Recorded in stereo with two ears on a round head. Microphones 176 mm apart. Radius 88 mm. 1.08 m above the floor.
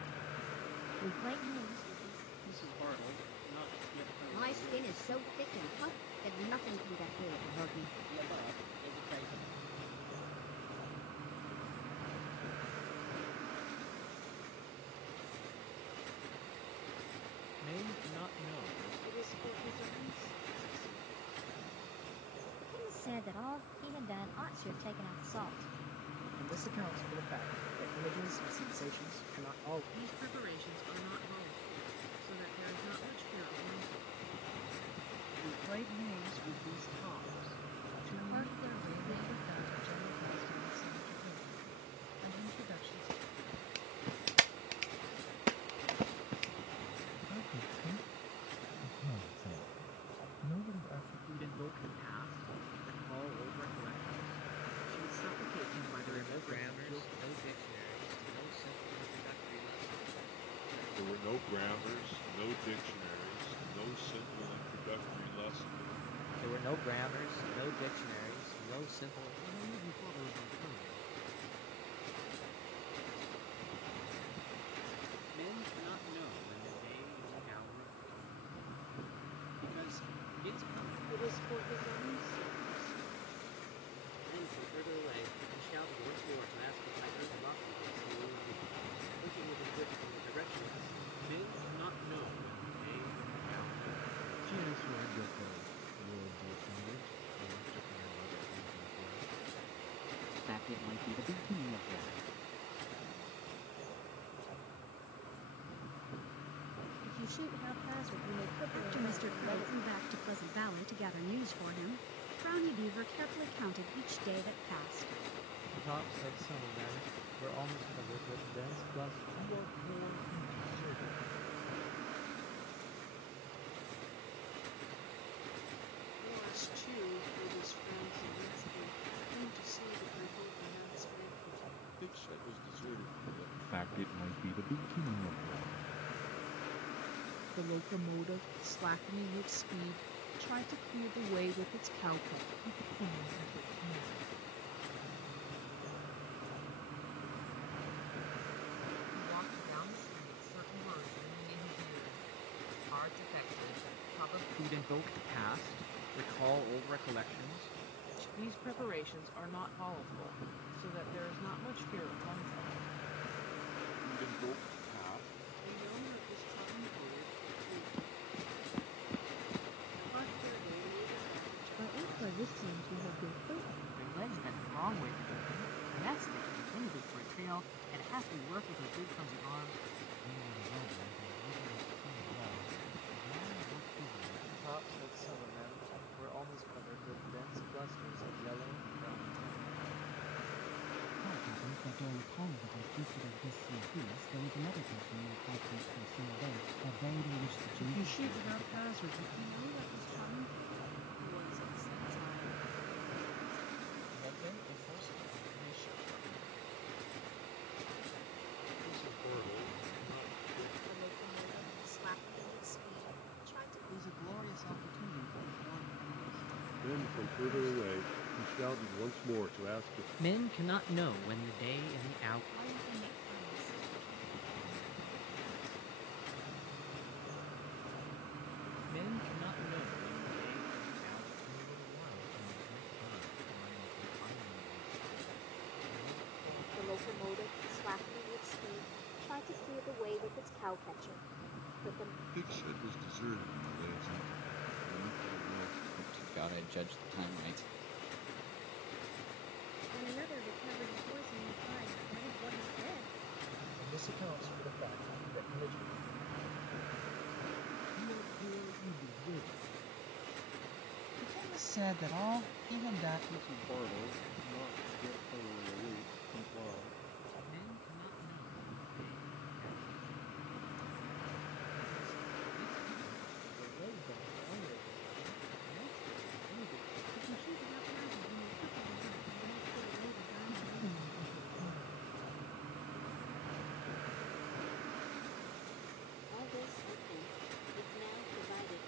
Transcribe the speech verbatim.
We play games. This is hard. Not My skin is so thick and tough that nothing can get through it and hurt me. May not know. It is Professor Reese. He said that all he had done ought to have taken out the salt. And this accounts for the fact that images and sensations cannot always. These preparations are not home, so that there is not much fear of wanting. We played games with these tops. To part of their way, they were found of general husband Senator Owen, and introductions. I could think. Nonsense. Nobody's asking. We'd invoke the past, recall old recollections. She would suffocate him by the remembrance. No grammars, no dictionaries, no simple introductory lessons. There were no grammars, no dictionaries, no simple introductory lessons. There were no grammars, no dictionaries, no simple. And I knew before we went further. Men cannot know when the day and the hour of doom, because it's coming. It is for his own sake, you see. Then, from further away, he shouted once more to ask if I heard the lofty voice singing on, pointing with his whip in the direction of the sea. Men cannot know when the day and the hour of doom. Tears rend your clothes, roared the assemblage, always checking your butt at times as well. That it might be the beginning of death. If you shoot haphazard, you may cripple After Mister Crow flew back to Pleasant Valley to gather news for him, Brownie Beaver carefully counted each day that passed. The tops of some of them were almost covered with dense clusters. You are poor, you deserve it. Morris, too, with his friends and Redskin, came to see that my hope perhaps fainted. Big Shot was deserted when he left. In fact, it might be the beginning of war. The locomotive, slackening its speed, tried to clear the way with its cowcut to keep it from running into a canyon. He walked down the street, certain words ringing in his ears. Heart affected, probably. He would invoke the past, recall old recollections. These preparations are not volatile, so that there is not much fear of one side. He would invoke the past. We know that this charming poet would. To part of their way lay the fact of general. I ought by this time to have been quite. Their legend had the wrong way presented. A matchstick is intended for a tail, and it has to be worked with a big clumsy arm, leaning on his elbows and looking at the scene below. His mind worked busily. The tops of some of them were almost covered with dense clusters of yellow and browny foliage. So it happens that during the time of the high priesthood of Viciathius, there was another person made high priest for a single day, that very day which the Jews... If you shoot haphazard, we know that this charming poet, who was at the same time a most excellent reader, he had been a forcible in a ship carpenter. Missus Bartle, not good. The locomotive, slackening its speed, tried to... It was a glorious opportunity for the bored analyst. Then, from further away, he shouted once more to ask if... Men cannot know when the day and the hour... Why won't they make friends, said the king, and the poet went. Men cannot know when the day and the hour... In a little while came a great bird flying with an island in its tail. He looked full... The locomotive, slackening its speed, tried to clear the way with its cowcatcher. But the... Big Shed was deserted when the lads entered. They went to the well. Hope to God I judged the time right. Then another recovered his voice and replied, that is what he said. And this accounts for the fact that image... You are poor, you deserve it. The king said that all he had done... Missus Bartle, not yet thoroughly awake, complied. Men cannot know when the day and the hour of doom, because it's coming. Their leg's been the wrong way presented. A matchstick is intended for... If you shoot haphazard, you may cripple a rope and let it get away to God knows. Into a canyon. All this, I think, is now provided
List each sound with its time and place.
1.0 s a woman speaking: 20° left (ahead or behind); by 2.4 s 25° right (ahead or behind)
2.5 s a man speaking: 75° left (ahead or behind)
4.3 s a woman speaking: 45° left (ahead or behind)
8.1 s a man speaking: 50° right (ahead or behind)
17.6 s a man speaking: centre (ahead or behind)
19.0 s a woman speaking: 45° left (ahead or behind)
22.6 s a woman speaking: 10° right (ahead or behind)
26.4 s a man speaking: 15° right (ahead or behind)
29.9 s a woman speaking: 75° right (ahead or behind)
35.4 s a woman speaking: 5° left (ahead or behind)
38.2 s a woman speaking: 60° right (ahead or behind)
43.1 s a clap: 40° right (ahead or behind)
47.3 s a man speaking: 15° left (ahead or behind)
51.3 s a man speaking: 5° left (ahead or behind)
56.1 s a man speaking: 60° left (ahead or behind)
61.0 s a man speaking: 35° left (ahead or behind)
66.4 s a man speaking: 15° left (ahead or behind)
69.4 s a man speaking: 10° left (ahead or behind)
75.3 s a man speaking: 60° right (ahead or behind)
81.1 s a woman speaking: 25° left (ahead or behind)
84.3 s a man speaking: 65° left (ahead or behind)
91.2 s a man speaking: 80° right
94.5 s a man speaking: 35° right (ahead or behind)
100.3 s a man speaking: 10° right (ahead or behind)
107.0 s a woman speaking: 15° right (ahead or behind)
108.7 s a woman speaking: 65° right (ahead or behind)
115.7 s a man speaking: centre (ahead or behind)
119.4 s a man speaking: 55° left (ahead or behind)
126.2 s a woman speaking: 75° left (ahead or behind)
131.9 s a man speaking: 30° left (ahead or behind)
133.6 s a man speaking: 10° left (ahead or behind)
137.6 s a woman speaking: 55° right (ahead or behind)
142.6 s a woman speaking: 45° left (ahead or behind)
149.1 s a woman speaking: 85° right
154.6 s a man speaking: 60° right (ahead or behind)
158.4 s a woman speaking: 10° left (ahead or behind)
164.1 s a man speaking: 30° left (ahead or behind)
165.6 s a woman speaking: 85° right
167.9 s footsteps: 5° right (ahead or behind); by 169.7 s 15° left (ahead or behind)
170.0 s a woman speaking: 80° right
171.8 s a woman speaking: 20° right (ahead or behind)
173.9 s a man speaking: 10° right (ahead or behind)
180.2 s a man speaking: 25° right (ahead or behind)
184.5 s a man speaking: 15° right (ahead or behind)
191.2 s a man speaking: 30° left (ahead or behind)
197.8 s a woman speaking: 45° left (ahead or behind)
199.3 s a woman speaking: 75° right (ahead or behind)
204.1 s a man speaking: 25° right (ahead or behind)
208.8 s a man speaking: 70° left (ahead or behind)
210.9 s a woman speaking: 65° right (ahead or behind)
213.9 s a man speaking: 20° left (ahead or behind)
216.8 s a man speaking: 10° right (ahead or behind)
220.2 s a man speaking: 55° left (ahead or behind)
222.5 s a woman speaking: 70° right (ahead or behind)
228.9 s a man speaking: 45° right (ahead or behind)
231.4 s a man speaking: 85° right
236.8 s a woman speaking: centre (ahead or behind)
242.2 s a man speaking: 55° right (ahead or behind)
246.0 s a man speaking: 30° right (ahead or behind)
249.9 s a woman speaking: 10° right (ahead or behind)
253.8 s a man speaking: 25° right (ahead or behind)
258.0 s a man speaking: 45° left (ahead or behind)
261.2 s a woman speaking: 20° right (ahead or behind)
263.3 s a man speaking: 15° left (ahead or behind)
267.5 s a man speaking: 55° left (ahead or behind)
273.5 s a man speaking: 35° left (ahead or behind)
277.1 s a woman speaking: 70° left (ahead or behind)
280.5 s a woman speaking: 50° left (ahead or behind)
286.3 s a woman speaking: 35° left (ahead or behind)